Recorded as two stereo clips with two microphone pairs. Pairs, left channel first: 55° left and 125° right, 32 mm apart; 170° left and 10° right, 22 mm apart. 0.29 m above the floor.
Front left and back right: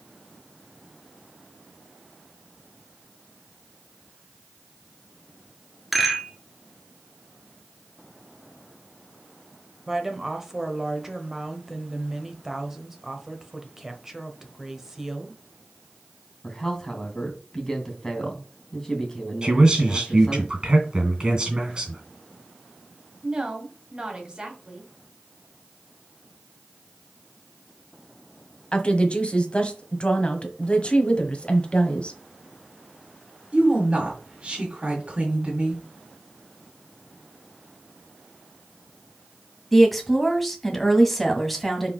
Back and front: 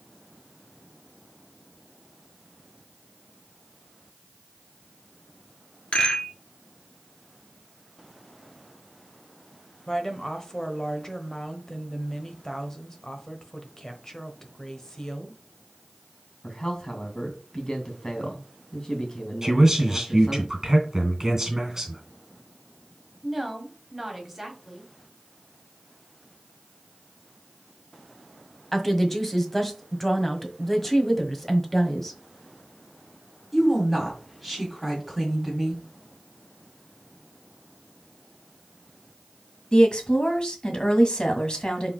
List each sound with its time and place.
5.9 s a rattle: 145° left, 1.7 m
9.9 s a woman speaking: 175° left, 1.2 m
16.4 s a man speaking: 125° left, 2.5 m
19.4 s a man speaking: 70° right, 2 m
23.2 s a woman speaking: 80° right, 2 m
28.7 s a woman speaking: 95° left, 1.5 m
33.5 s a woman speaking: 85° right, 2 m
39.7 s a woman speaking: 140° left, 1.8 m